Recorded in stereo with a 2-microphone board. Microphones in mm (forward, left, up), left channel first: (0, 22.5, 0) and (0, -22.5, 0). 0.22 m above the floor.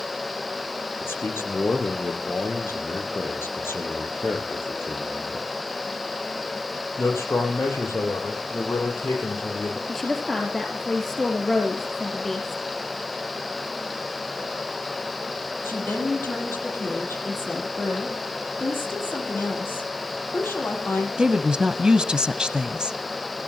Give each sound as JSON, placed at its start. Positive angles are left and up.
{"t": 1.0, "sound": "a man speaking", "side_deg": 60, "distance_m": 5.0}
{"t": 7.0, "sound": "a man speaking", "side_deg": 70, "distance_m": 6.0}
{"t": 9.9, "sound": "a woman speaking", "side_deg": 10, "distance_m": 3.5}
{"t": 15.6, "sound": "a woman speaking", "side_deg": 55, "distance_m": 8.5}
{"t": 21.2, "sound": "a woman speaking", "side_deg": -20, "distance_m": 1.1}